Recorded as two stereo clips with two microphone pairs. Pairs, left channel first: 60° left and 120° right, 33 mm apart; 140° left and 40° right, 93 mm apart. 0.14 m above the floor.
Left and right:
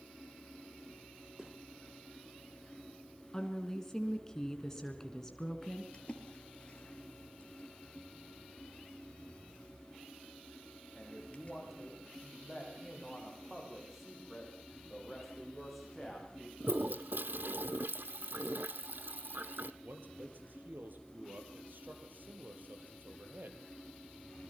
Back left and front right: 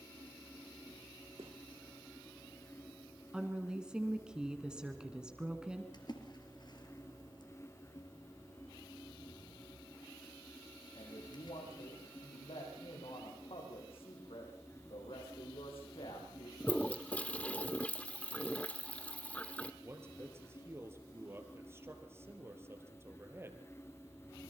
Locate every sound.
1.4 s footsteps: 45° right, 2 m
3.3 s a woman speaking: 25° left, 1.5 m
5.9 s a splash: 110° left, 3 m
10.9 s a man speaking: 150° left, 9 m
16.6 s a toilet flushing: 145° right, 0.7 m
19.8 s a man speaking: 100° right, 3 m